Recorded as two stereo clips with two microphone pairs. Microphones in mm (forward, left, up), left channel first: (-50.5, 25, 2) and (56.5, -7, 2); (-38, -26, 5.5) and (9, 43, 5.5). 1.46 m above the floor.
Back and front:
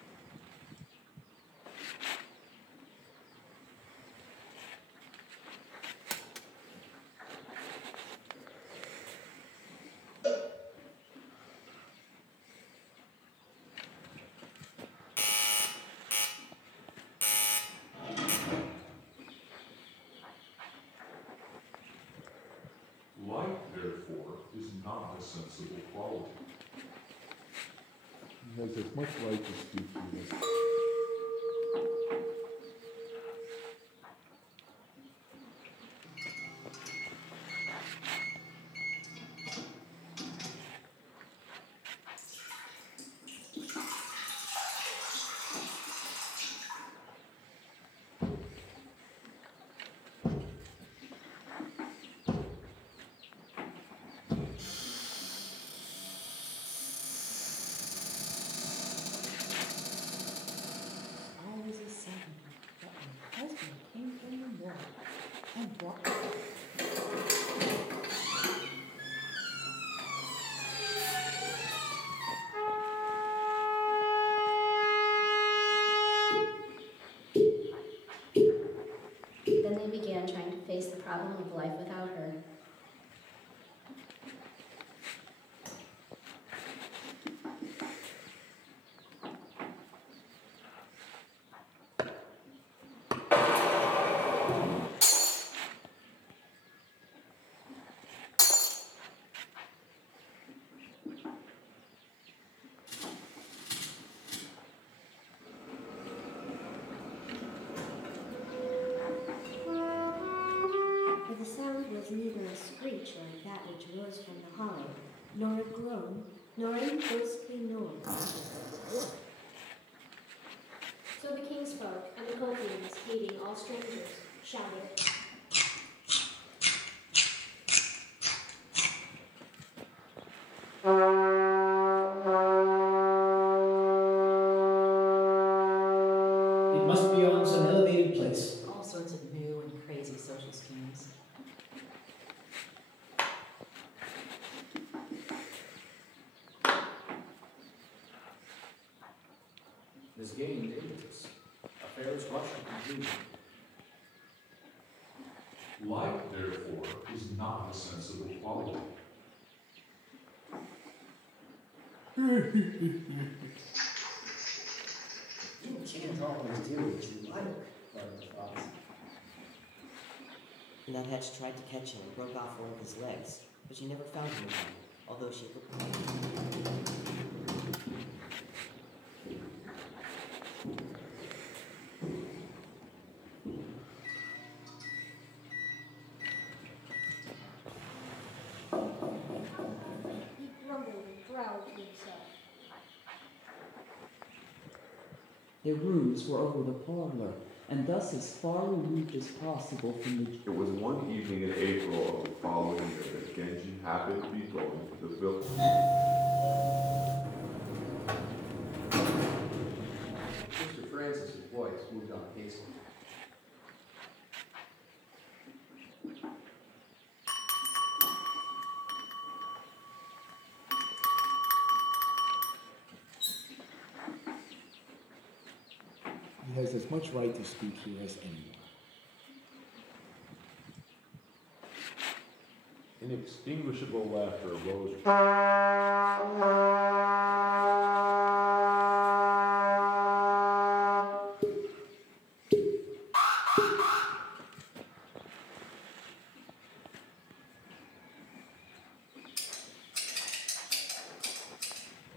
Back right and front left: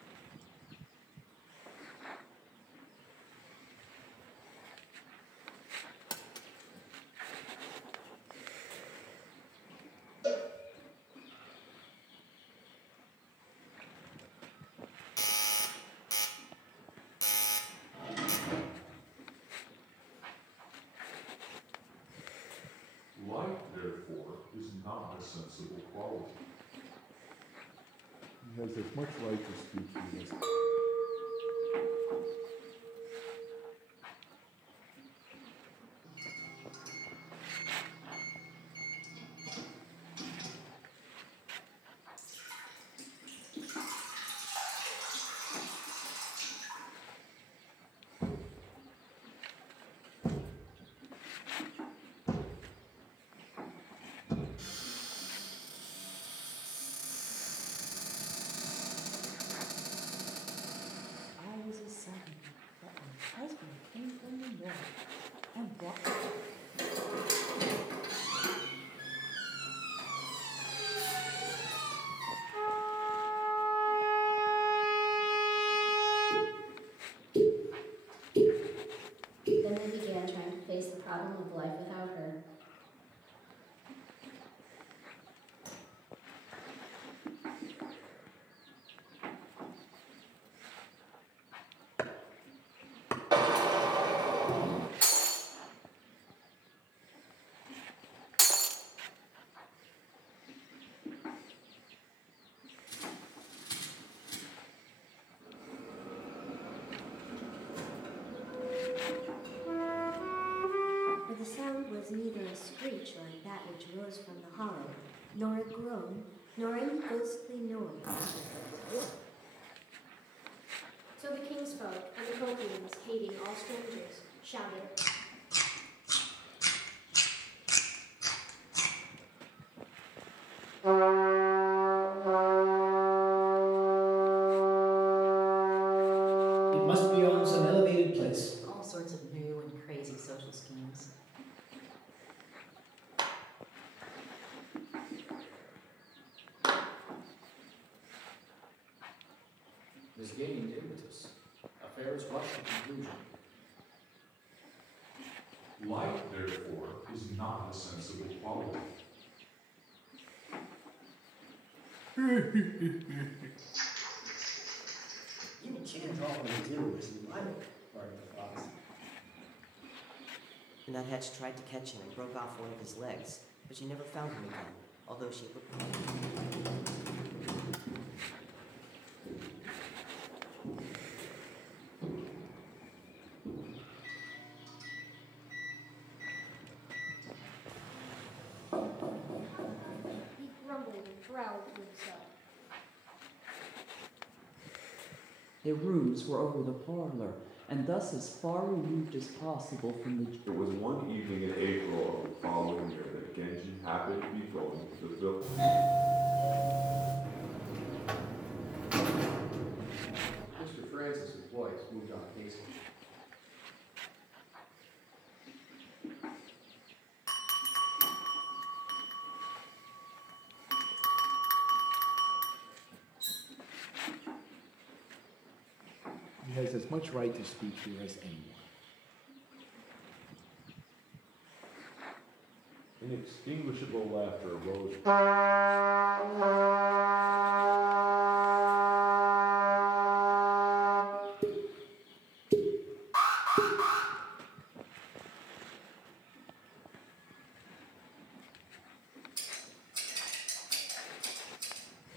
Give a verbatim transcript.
Light, therefore, is not a sensible quality. He has as much right to speak to this. Then they began trying to face the problem of life without her. The sound was neither a screech like that which rose from the hollow, nor a groan, nor any ghostly noise. So the king's folk and the Colchians, hating all strangers, shouted, "It must be on some elevated place." All sorts of new and crazy social schemes. This gained impetus. Affairs rush to conclusion. Light, therefore, is not a sensible quality. You can't always do what you like, barked the fox. Nuthatch tried to catch him and broke off one of his legs, but she never found him again, although she looked. Their rooms were over the parlor, and thus as far removed as possible from the... It was one evening in April of the following year that Genji happened to be going to the village. Mister Francis's voice moved on hastily. He has as much right to speak here as anyone. Inextinguishable laughter rose.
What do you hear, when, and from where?
6.1 s crumpling: 110° right, 0.7 m
10.2 s a cowbell: 100° left, 4.5 m
15.2 s a doorbell: 135° right, 0.7 m
17.9 s a drawer: 145° left, 4.5 m
23.2 s a man speaking: 85° left, 4 m
28.4 s a man speaking: 175° right, 0.6 m
30.4 s a clink: 5° right, 1.0 m
36.0 s a microwave: 70° left, 1.5 m
42.2 s dripping: 100° left, 4 m
48.2 s a thud: 160° right, 1.0 m
54.6 s a cupboard door: 150° left, 4 m
61.4 s a woman speaking: 5° left, 1.1 m
66.0 s a squeak: 55° left, 2.5 m
72.5 s a trumpet: 100° left, 2 m
76.3 s a pop: 90° left, 4 m
79.6 s a woman speaking: 75° left, 2.5 m
85.7 s tapping: 85° left, 4 m
92.0 s chopping: 65° right, 0.6 m
93.3 s a drill: 90° left, 1.1 m
95.0 s breaking glass: 165° left, 2.5 m
98.4 s breaking glass: 145° left, 0.7 m
102.9 s a bird: 145° right, 2 m
105.4 s a bell: 85° left, 2 m
109.7 s a flute: 55° right, 0.7 m
111.3 s a woman speaking: 150° left, 1.7 m
118.0 s a zipper: 65° right, 1.0 m
121.2 s a woman speaking: 140° left, 3 m
125.0 s chewing: 170° right, 0.8 m
130.8 s a trumpet: 90° left, 3 m
136.7 s a man speaking: 140° left, 2.5 m
138.6 s a woman speaking: 155° left, 3 m
143.2 s a clap: 85° left, 0.7 m
150.2 s a man speaking: 95° left, 2.5 m
155.8 s a man speaking: 145° left, 4 m
162.2 s laughter: 60° right, 1.4 m
163.6 s scissors: 90° left, 3 m
165.6 s a man speaking: 135° left, 4.5 m
170.9 s a man speaking: 150° left, 1.2 m
175.7 s typing on a keyboard: 70° right, 0.6 m
177.9 s footsteps: 80° left, 2.5 m; by 183.8 s 115° left, 8 m
183.9 s a microwave: 110° left, 2.5 m
187.7 s knocking: 90° left, 3 m
190.4 s a woman speaking: 130° left, 1.6 m
195.6 s a woman speaking: 150° left, 0.8 m
200.5 s a man speaking: 65° left, 1.5 m
205.4 s a doorbell: 135° left, 4 m
207.2 s a buzzer: 10° left, 0.9 m
210.6 s a man speaking: 75° left, 2 m
217.3 s a doorbell: 150° right, 0.7 m
223.2 s cutlery clinking: 170° right, 2 m
226.4 s a man speaking: 20° right, 0.8 m
233.0 s a man speaking: 65° left, 1.0 m
235.1 s a trumpet: 100° left, 1.1 m
241.4 s a pop: 55° left, 0.8 m
243.1 s an alarm: 170° right, 3.5 m
249.4 s scissors: 75° left, 3 m